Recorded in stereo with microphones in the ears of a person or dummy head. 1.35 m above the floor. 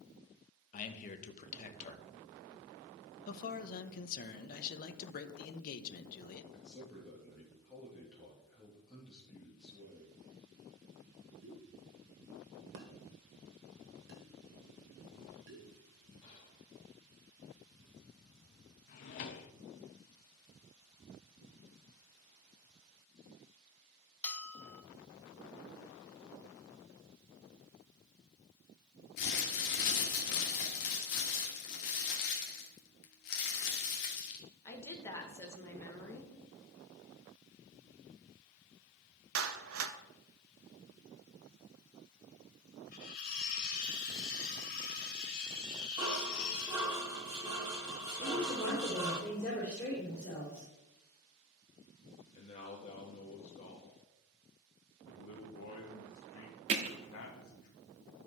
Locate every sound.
0.7 s a man speaking: 45° left (ahead or behind), 1.0 m
3.3 s a man speaking: 50° left (ahead or behind), 0.8 m
6.5 s a man speaking: centre (ahead or behind), 2.5 m
11.4 s a pop: 55° right (ahead or behind), 1.6 m
16.2 s whispering: 10° left (ahead or behind), 3 m
18.9 s a drawer: 35° left (ahead or behind), 0.6 m
24.2 s a bell: 10° left (ahead or behind), 0.7 m
29.2 s crumpling: 55° left (ahead or behind), 1.4 m
34.6 s a woman speaking: 15° left (ahead or behind), 1.7 m
39.4 s a clap: 75° right (ahead or behind), 0.9 m
42.9 s cutlery clinking: 50° left (ahead or behind), 2.5 m
46.0 s dishes clattering: 20° right (ahead or behind), 1.5 m
48.2 s a woman speaking: 15° left (ahead or behind), 4 m
52.4 s a man speaking: 40° left (ahead or behind), 1.6 m
55.1 s a man speaking: 75° left (ahead or behind), 1.4 m
56.7 s hammering: 40° right (ahead or behind), 1.1 m